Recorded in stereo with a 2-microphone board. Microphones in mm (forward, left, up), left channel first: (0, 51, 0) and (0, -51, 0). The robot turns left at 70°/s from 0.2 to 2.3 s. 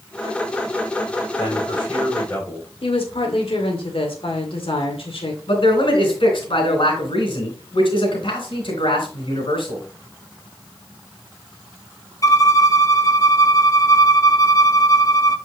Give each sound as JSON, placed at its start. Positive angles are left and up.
{"t": 1.4, "sound": "a man speaking", "azimuth_deg": 85, "distance_m": 5.5}
{"t": 2.8, "sound": "a woman speaking", "side_deg": 70, "distance_m": 2.0}
{"t": 5.5, "sound": "a man speaking", "side_deg": 65, "distance_m": 3.5}
{"t": 12.2, "sound": "a violin", "side_deg": 35, "distance_m": 0.8}